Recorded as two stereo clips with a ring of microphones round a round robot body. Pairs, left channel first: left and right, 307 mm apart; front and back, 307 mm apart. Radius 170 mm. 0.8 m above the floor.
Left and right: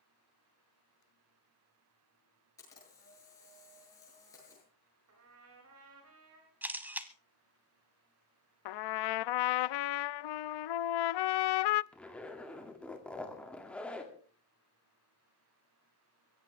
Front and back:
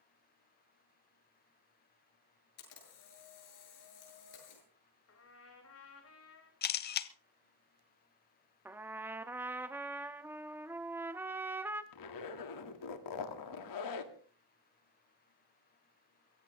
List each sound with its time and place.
2.6 s a camera shutter: 10° left, 7 m
5.1 s a trumpet: 45° right, 5 m
6.6 s a camera shutter: 10° right, 0.7 m
8.7 s a trumpet: 95° left, 0.5 m
11.9 s a zipper: 5° left, 2.0 m